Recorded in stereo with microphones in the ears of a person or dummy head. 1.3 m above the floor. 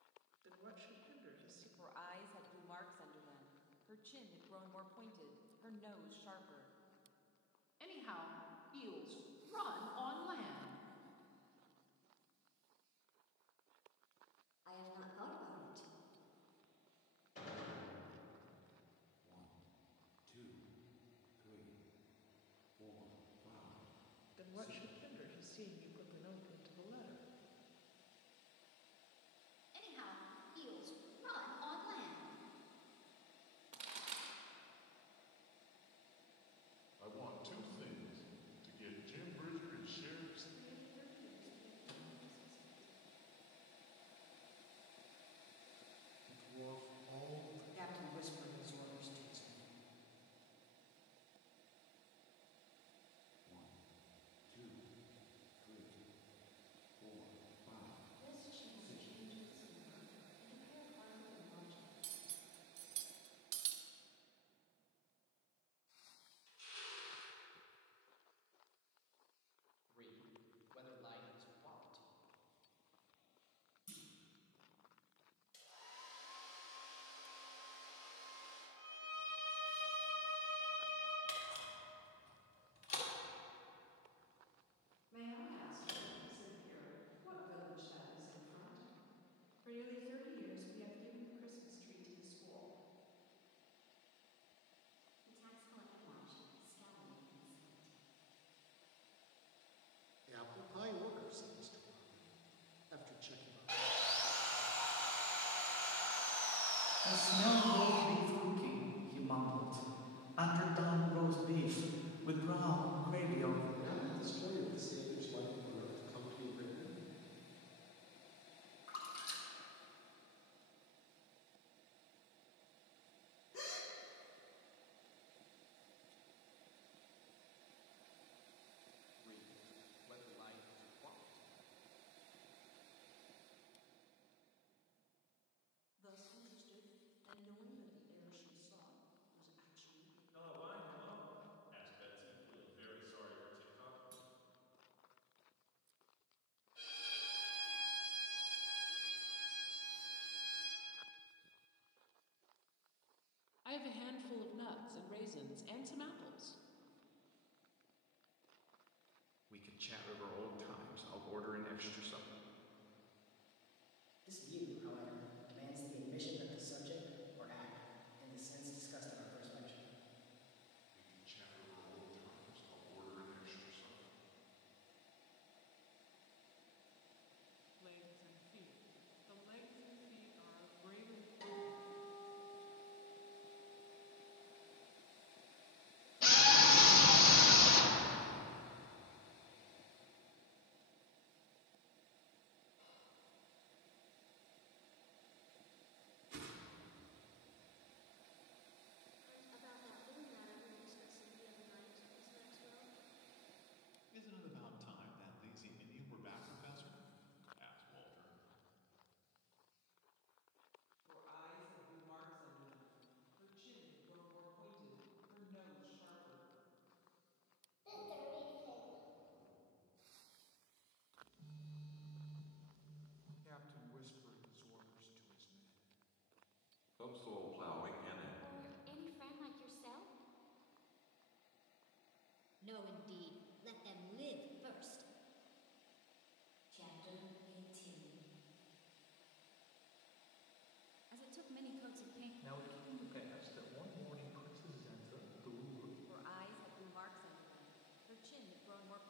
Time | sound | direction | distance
0.4 | a woman speaking | 60° right (ahead or behind) | 0.7 m
1.8 | a woman speaking | centre (ahead or behind) | 0.6 m
7.8 | a woman speaking | centre (ahead or behind) | 0.7 m
14.7 | a woman speaking | 70° left (ahead or behind) | 1.5 m
17.4 | a gunshot | 50° left (ahead or behind) | 2.5 m
19.2 | a man speaking | 30° left (ahead or behind) | 2.5 m
24.4 | a woman speaking | 45° left (ahead or behind) | 0.7 m
29.7 | a woman speaking | 30° left (ahead or behind) | 1.6 m
33.7 | a pop | 40° right (ahead or behind) | 0.7 m
37.0 | a man speaking | 40° left (ahead or behind) | 1.7 m
40.5 | a woman speaking | 75° left (ahead or behind) | 2.5 m
41.9 | a microwave | 70° left (ahead or behind) | 0.9 m
46.3 | a man speaking | 75° right (ahead or behind) | 0.9 m
47.7 | a man speaking | 60° left (ahead or behind) | 2 m
53.5 | a man speaking | 15° left (ahead or behind) | 0.7 m
58.2 | a woman speaking | 50° left (ahead or behind) | 3 m
62.0 | cutlery clinking | 35° right (ahead or behind) | 0.5 m
66.5 | crushing | 85° left | 2.5 m
69.9 | a man speaking | 35° left (ahead or behind) | 1.6 m
73.9 | a clunk | 35° left (ahead or behind) | 2.5 m
75.5 | a hair dryer | 50° left (ahead or behind) | 2.5 m
78.8 | a violin | 40° left (ahead or behind) | 2.5 m
81.3 | a camera shutter | 45° left (ahead or behind) | 1.6 m
85.1 | a woman speaking | 50° left (ahead or behind) | 3 m
89.7 | a woman speaking | 40° left (ahead or behind) | 2.5 m
95.3 | a woman speaking | 55° left (ahead or behind) | 2 m
100.3 | a man speaking | 65° right (ahead or behind) | 0.6 m
103.7 | sawing | 15° left (ahead or behind) | 1.1 m
107.0 | a man speaking | 35° left (ahead or behind) | 2.5 m
113.8 | a man speaking | 40° left (ahead or behind) | 3 m
118.9 | a splash | 60° left (ahead or behind) | 1.4 m
123.5 | a gasp | 65° left (ahead or behind) | 1.0 m
129.2 | a man speaking | 20° left (ahead or behind) | 0.7 m
136.0 | a woman speaking | 80° left | 1.7 m
140.3 | a man speaking | 70° left (ahead or behind) | 3 m
144.1 | a clunk | 25° right (ahead or behind) | 0.9 m
146.8 | a violin | 35° left (ahead or behind) | 3 m
153.7 | a woman speaking | 30° left (ahead or behind) | 0.7 m
159.5 | a man speaking | 5° right (ahead or behind) | 0.8 m
164.3 | a man speaking | 60° left (ahead or behind) | 2.5 m
170.9 | a man speaking | 55° left (ahead or behind) | 2.5 m
177.8 | a woman speaking | 75° left (ahead or behind) | 0.8 m
181.4 | a guitar | 45° left (ahead or behind) | 2.5 m
186.2 | a scream | 60° left (ahead or behind) | 1.5 m
192.8 | whispering | 45° left (ahead or behind) | 1.1 m
196.3 | a whoosh | 65° right (ahead or behind) | 0.7 m
199.2 | a woman speaking | 20° left (ahead or behind) | 0.9 m
204.1 | a man speaking | 50° left (ahead or behind) | 1.2 m
211.1 | a woman speaking | 60° left (ahead or behind) | 1.1 m
217.8 | a child speaking | 35° left (ahead or behind) | 1.8 m
221.2 | a phone buzzing | 15° left (ahead or behind) | 1.5 m
223.4 | a man speaking | 5° left (ahead or behind) | 0.9 m
227.0 | a man speaking | 20° left (ahead or behind) | 1.2 m
228.4 | a woman speaking | centre (ahead or behind) | 0.8 m
232.6 | a woman speaking | 25° right (ahead or behind) | 0.5 m
236.7 | a woman speaking | 75° left (ahead or behind) | 3 m
241.1 | a woman speaking | 40° right (ahead or behind) | 0.6 m
242.4 | a man speaking | 20° left (ahead or behind) | 1.2 m
246.1 | a woman speaking | 60° left (ahead or behind) | 0.6 m